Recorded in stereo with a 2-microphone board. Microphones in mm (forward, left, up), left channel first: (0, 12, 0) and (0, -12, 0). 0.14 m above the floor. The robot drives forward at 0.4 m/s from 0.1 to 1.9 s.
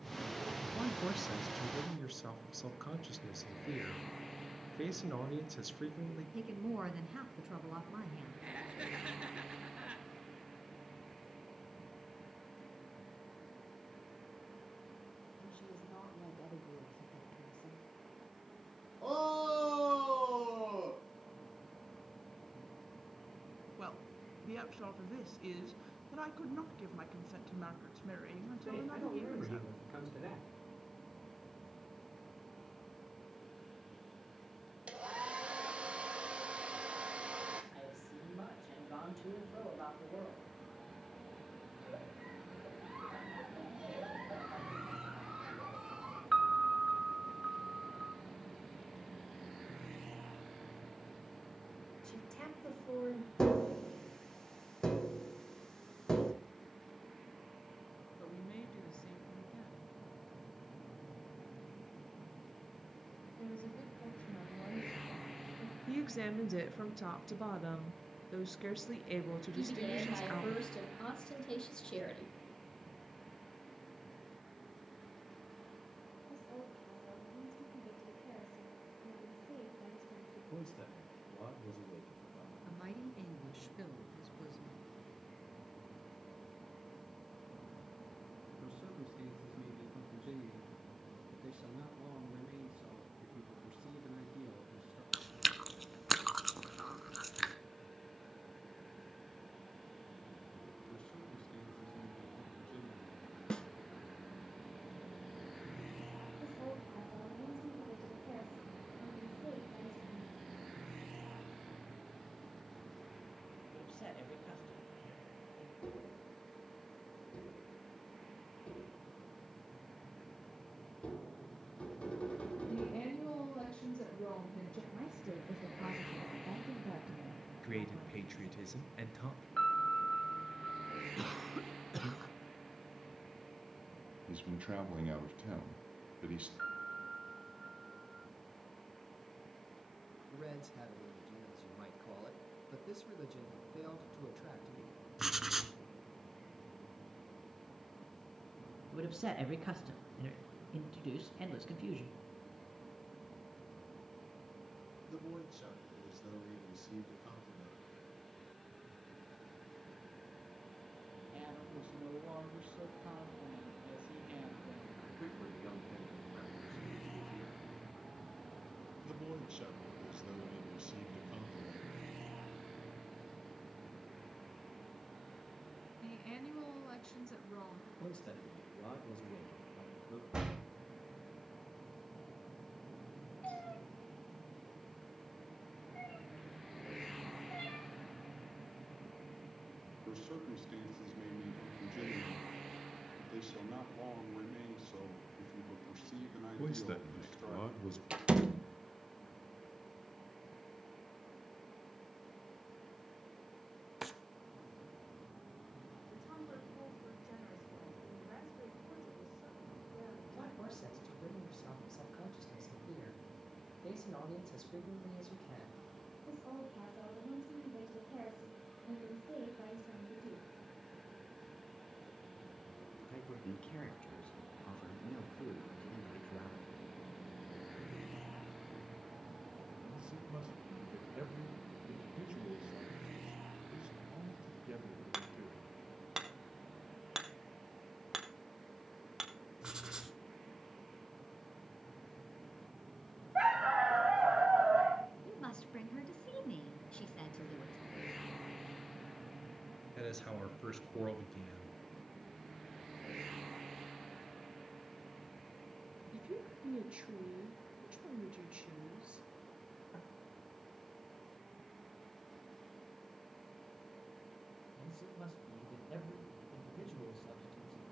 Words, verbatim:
One horse says to rid yourself of self consciousness and fear, face an audience has frequently. Taken more than half the trouble off my hands. And she is not like other girls who get handsome. Oh! Well, the upshot of this is that I could not give my consent to Margaret's marrying until hey, another year is up. It comes to that. I have seen much and gone to and fro about the world. She tapped the floor. But we may do the same thing again. There is a good portion of one spot. He examined it from top to bottom, though scarcely able to distinguish its outline. He began by a burst of ostentatious charity. This old castle once been convicted of heresy, and had been saved by his friend. Poindstad, what was awakened by? A mighty anguish filled his bosom. Your circumstances may become congenial, but they shall not long remain so if you will perceive an ideal and structure. Your circumstances may become congenial. This old castle once been convicted of heresy, and had been saved by his friend. You upset every customer. The annual elections at Rome had just... My state is repository of all the Baltimore. Created patriotism and taught. He's been traveling out of town, but he's... The Reds had a religion, as you might call it, but this religion failed to attract me. It would upset every custom and introduce endless confusion. The boy chuckled as though he had received a compliment. Adam was no longer so confident as he had been. Quickly the young pendulum crept closer to his ear. The boy chuckled as though he had received a compliment. The annual elections at Rome. Poindstad, Rod was awakened by the purpose. Your circumstances may become congenial, but they shall not long remain so if you will perceive an ideal and strive. Rod was. Says to rid yourself of self-consciousness and fear. Face an audience as frequently as you can. This old castle had once been convicted of heresy, and been saved by his friend the Duke. Typewritten characters offer no clue to individuality. Hence it must be that every individual substance is altogether limited. Bring her to see me, she said to Louis. That is how our first quarrel began. If you could be a tree, which one would you choose? Hence it must be that every individual substance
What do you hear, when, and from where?
0.6 s a man speaking: centre (ahead or behind), 1.4 m
6.3 s a woman speaking: 25° right (ahead or behind), 1.9 m
8.4 s laughter: 50° right (ahead or behind), 2.5 m
15.4 s a woman speaking: 55° left (ahead or behind), 4.5 m
19.0 s a shout: 5° left (ahead or behind), 6 m
23.8 s a woman speaking: 20° right (ahead or behind), 1.2 m
28.6 s a man speaking: 15° right (ahead or behind), 9 m
34.9 s a hair dryer: 65° right (ahead or behind), 3 m
37.7 s a man speaking: 10° left (ahead or behind), 7.5 m
41.7 s a giggle: 30° right (ahead or behind), 5 m
46.3 s a piano: 15° right (ahead or behind), 1.6 m
52.0 s a woman speaking: 35° left (ahead or behind), 7.5 m
53.4 s tapping: 30° left (ahead or behind), 2.5 m
58.2 s a woman speaking: 35° left (ahead or behind), 2.5 m
63.2 s a woman speaking: 65° left (ahead or behind), 5 m
65.9 s a woman speaking: 10° left (ahead or behind), 1.7 m
69.5 s a woman speaking: 35° left (ahead or behind), 5 m
76.3 s a woman speaking: 30° left (ahead or behind), 3.5 m
80.5 s a man speaking: 25° left (ahead or behind), 3.5 m
82.7 s a woman speaking: centre (ahead or behind), 2.0 m
88.6 s a man speaking: 40° right (ahead or behind), 1.9 m
95.1 s chewing: 5° right (ahead or behind), 1.2 m
100.9 s a man speaking: 40° left (ahead or behind), 5.5 m
103.5 s a snare drum: 35° left (ahead or behind), 0.8 m
106.4 s a woman speaking: 15° left (ahead or behind), 5.5 m
113.7 s a man speaking: 40° left (ahead or behind), 4.5 m
115.8 s tapping: 65° left (ahead or behind), 4.5 m
122.7 s a woman speaking: 45° left (ahead or behind), 5.5 m
124.9 s a woman speaking: 35° right (ahead or behind), 2.5 m
127.6 s a man speaking: 5° left (ahead or behind), 1.8 m
129.6 s a piano: 40° left (ahead or behind), 6 m
131.2 s a cough: centre (ahead or behind), 1.1 m
134.3 s a man speaking: 65° right (ahead or behind), 3 m
136.6 s a piano: 15° left (ahead or behind), 9.5 m
140.3 s a man speaking: 10° right (ahead or behind), 1.7 m
145.2 s writing: 10° right (ahead or behind), 1.7 m
148.9 s a man speaking: 20° right (ahead or behind), 1.6 m
155.1 s a man speaking: 10° right (ahead or behind), 7.5 m
161.3 s a woman speaking: 65° right (ahead or behind), 3 m
165.2 s a man speaking: 15° left (ahead or behind), 9.5 m
169.0 s a man speaking: 35° right (ahead or behind), 3 m
176.0 s a woman speaking: 25° left (ahead or behind), 1.9 m
178.0 s a man speaking: 40° left (ahead or behind), 4.5 m
180.3 s a door slam: 30° right (ahead or behind), 5.5 m
183.4 s a cat meowing: 70° left (ahead or behind), 4.5 m
190.1 s a man speaking: 30° right (ahead or behind), 4.5 m
196.6 s a man speaking: 30° left (ahead or behind), 1.8 m
198.1 s a door slam: 55° right (ahead or behind), 3 m
204.0 s a drawer: 10° right (ahead or behind), 1.7 m
206.1 s a woman speaking: 15° right (ahead or behind), 9 m
210.2 s a man speaking: 30° left (ahead or behind), 6.5 m
216.3 s a woman speaking: 5° right (ahead or behind), 6 m
223.1 s a man speaking: 55° left (ahead or behind), 3.5 m
229.8 s a man speaking: 50° right (ahead or behind), 3 m
235.1 s hammering: 25° right (ahead or behind), 2 m
239.6 s writing: 35° right (ahead or behind), 5 m
243.3 s a dog barking: 35° right (ahead or behind), 5 m
245.2 s a woman speaking: 45° left (ahead or behind), 2 m
249.9 s a man speaking: 10° left (ahead or behind), 3 m
256.1 s a woman speaking: 60° right (ahead or behind), 2.5 m
259.9 s knocking: 55° left (ahead or behind), 4.5 m
264.8 s a man speaking: 15° left (ahead or behind), 5.5 m